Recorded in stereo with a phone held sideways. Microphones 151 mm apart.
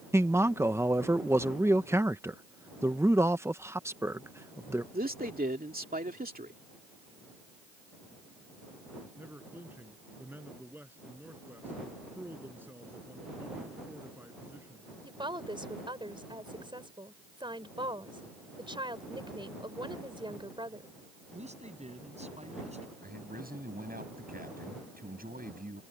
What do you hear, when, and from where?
0.1 s a man speaking: 15° right (ahead or behind)
4.9 s a man speaking: 80° right
9.2 s a man speaking: 15° right (ahead or behind)
15.1 s a woman speaking: 35° right (ahead or behind)
21.3 s a man speaking: 50° right (ahead or behind)
23.0 s a man speaking: 80° right